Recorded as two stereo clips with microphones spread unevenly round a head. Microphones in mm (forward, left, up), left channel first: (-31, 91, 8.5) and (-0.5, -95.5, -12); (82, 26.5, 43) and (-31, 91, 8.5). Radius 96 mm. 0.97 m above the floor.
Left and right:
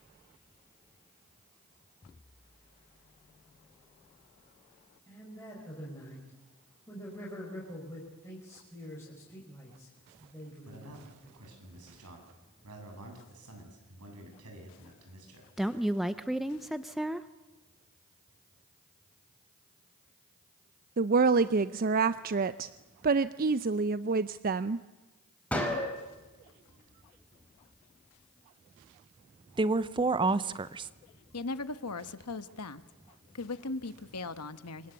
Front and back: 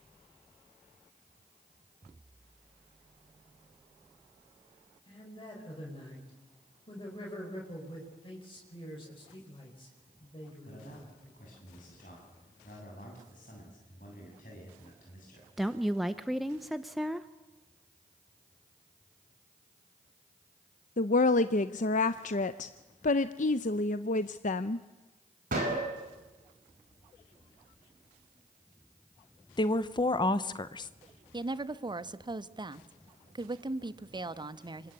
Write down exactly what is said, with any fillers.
And that other night, when the river rippled with faint spears of streetlights, vaguely out. The question, Missus John, about our marvelous science and wonder your Teddy has been up to mischief. Don't you like reading? Said Sarah. The whirligigs are after it, but it easily avoids them. There were four Oscars. He had never before supposed that. Could Wickham be prevailed on to marry his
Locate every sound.
5.1 s a man speaking: 20° left, 5 m
10.7 s a man speaking: 80° right, 8.5 m
15.6 s a woman speaking: 155° right, 0.7 m
21.0 s a woman speaking: 60° right, 0.6 m
25.5 s a gunshot: straight behind, 5 m
29.6 s a woman speaking: 80° right, 0.8 m
31.3 s a woman speaking: 100° left, 1.2 m